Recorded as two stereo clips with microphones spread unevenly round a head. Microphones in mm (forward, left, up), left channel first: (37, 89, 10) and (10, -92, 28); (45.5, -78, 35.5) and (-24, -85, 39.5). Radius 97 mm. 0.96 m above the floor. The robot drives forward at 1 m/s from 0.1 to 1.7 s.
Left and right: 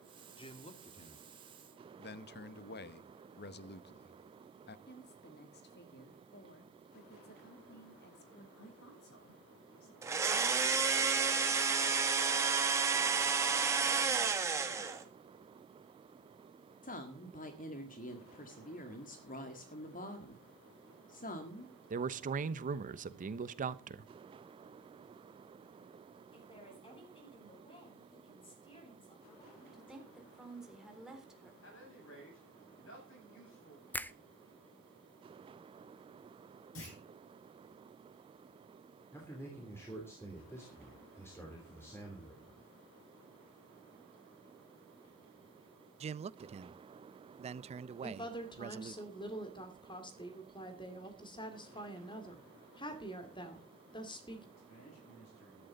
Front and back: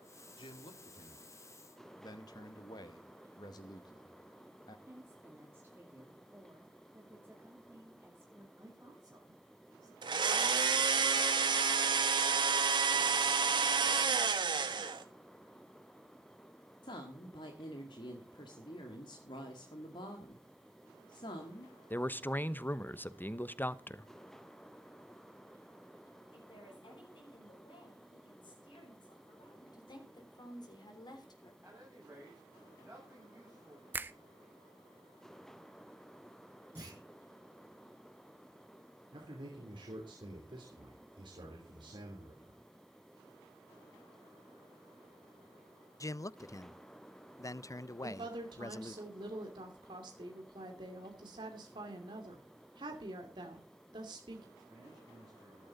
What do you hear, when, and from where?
0.4 s a man speaking: 20° left, 2.0 m; by 4.8 s 50° left, 0.8 m
4.9 s a woman speaking: 115° left, 2.5 m
8.6 s a woman speaking: 105° left, 8.5 m
10.0 s a blender: 175° right, 1.4 m
16.8 s a woman speaking: 35° left, 1.7 m
21.9 s a man speaking: 50° right, 0.9 m
26.3 s a woman speaking: 20° left, 8 m
29.7 s a woman speaking: 10° right, 3.5 m
31.6 s a man speaking: 110° left, 8 m
33.9 s a finger snap: 145° left, 0.6 m
36.8 s a clunk: 110° left, 8 m
39.1 s a man speaking: 160° left, 3 m
46.0 s a man speaking: 40° right, 0.5 m
48.0 s a woman speaking: 150° left, 2.5 m
54.6 s a man speaking: 100° left, 7.5 m